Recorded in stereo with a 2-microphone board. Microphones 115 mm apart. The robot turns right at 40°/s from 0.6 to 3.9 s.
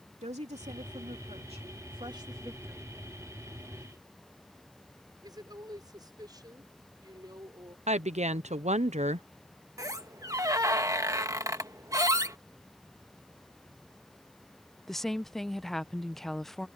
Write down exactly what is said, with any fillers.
Dozy descended from her perch, flushed with victory. Is it only suspicion? You know, or... I began to wonder. The same thing had happened in California.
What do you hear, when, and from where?
0.2 s a woman speaking: 100° right; by 2.8 s 15° right
5.2 s a woman speaking: 35° right (ahead or behind)
7.9 s a woman speaking: 80° right
9.8 s a squeak: 30° right (ahead or behind)
14.9 s a woman speaking: centre (ahead or behind)